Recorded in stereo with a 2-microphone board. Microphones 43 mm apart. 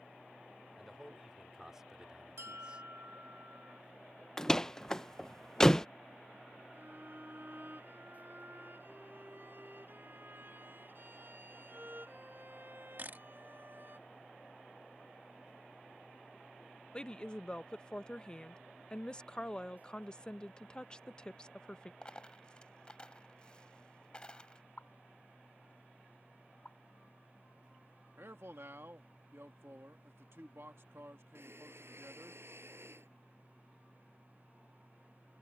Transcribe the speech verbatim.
and the whole evening passed but a down peace. Lady Isabel put forth her hand, and Miss Carlyle condescended to touch the tips of her fingers. Careful now, yelled Fuller as the two boxcars came closer together.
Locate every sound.
0.8 s a man speaking: centre (ahead or behind); by 2.9 s 25° right (ahead or behind)
2.4 s a bell: 70° right (ahead or behind)
4.4 s a door slam: 15° left (ahead or behind)
6.7 s a violin: 50° right (ahead or behind)
13.0 s a camera shutter: 45° right (ahead or behind)
16.9 s a woman speaking: 20° left (ahead or behind)
22.0 s a dropped coin: 20° left (ahead or behind)
24.8 s a pop: 40° left (ahead or behind)
28.2 s a man speaking: 70° right (ahead or behind)
31.4 s breathing: 70° right (ahead or behind)